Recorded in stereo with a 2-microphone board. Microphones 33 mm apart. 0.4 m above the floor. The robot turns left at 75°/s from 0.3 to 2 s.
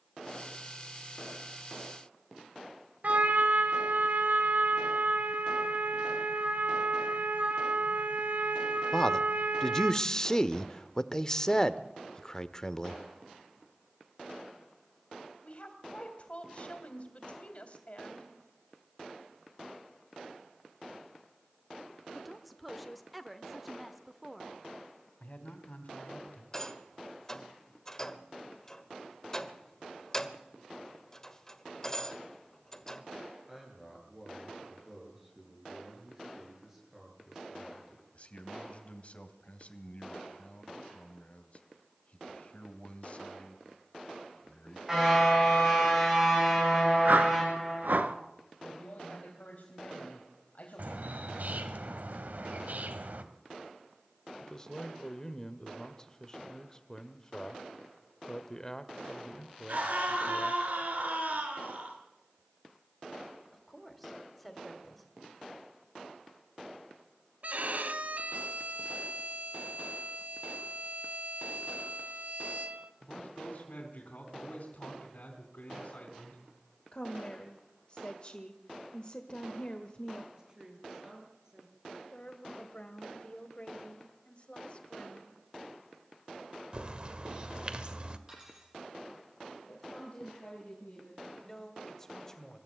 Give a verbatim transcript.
Father, did you see what they said? He cried, trembling. We have quite twelve shillings between us, and... I don't suppose she was ever in such a mess before. I had not gone far enough. I am not one of those who will willingly pay this contest. As he imagined himself passing near a crowd of comrades, he could hear one say, very If you only have the courage to marry me, I shall... Dislike or union does not sufficiently explain the fact that the act of the intellect is the act... Of course, said Freckles. Both those men Dukov always talk of that with great excitement. Come, Mary, said she, and sit down here with me. True, sir, said serve with the brown veal gravy and sliced bread. But Tom didn't try to give me a good... No, it's much more than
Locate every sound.
3.0 s a trumpet: 60° right (ahead or behind), 1.5 m
8.9 s a man speaking: 20° left (ahead or behind), 0.8 m
15.4 s a woman speaking: 40° left (ahead or behind), 2.5 m
22.1 s a woman speaking: centre (ahead or behind), 0.8 m
25.2 s a man speaking: 50° left (ahead or behind), 3 m
26.5 s a rattle: 15° left (ahead or behind), 1.3 m
33.5 s a man speaking: 10° right (ahead or behind), 8 m
38.1 s a man speaking: 45° left (ahead or behind), 1.9 m
44.9 s a car horn: 20° right (ahead or behind), 9 m
47.0 s a whoosh: 70° right (ahead or behind), 1.2 m
48.6 s a man speaking: 60° left (ahead or behind), 3 m
50.8 s a bird: 65° right (ahead or behind), 1.5 m
54.4 s a man speaking: 20° left (ahead or behind), 1.3 m
59.7 s a scream: 65° right (ahead or behind), 6 m
63.5 s a woman speaking: centre (ahead or behind), 2 m
67.4 s a violin: 60° right (ahead or behind), 1.0 m
73.0 s a man speaking: 65° left (ahead or behind), 3.5 m
76.9 s a woman speaking: 35° left (ahead or behind), 1.3 m
80.3 s a woman speaking: 25° right (ahead or behind), 6 m
82.1 s a woman speaking: 40° left (ahead or behind), 2 m
86.7 s a bird: 35° right (ahead or behind), 1.3 m
88.3 s cutlery clinking: 20° right (ahead or behind), 9 m
89.7 s a woman speaking: 45° left (ahead or behind), 7 m
91.4 s a man speaking: 15° left (ahead or behind), 2.5 m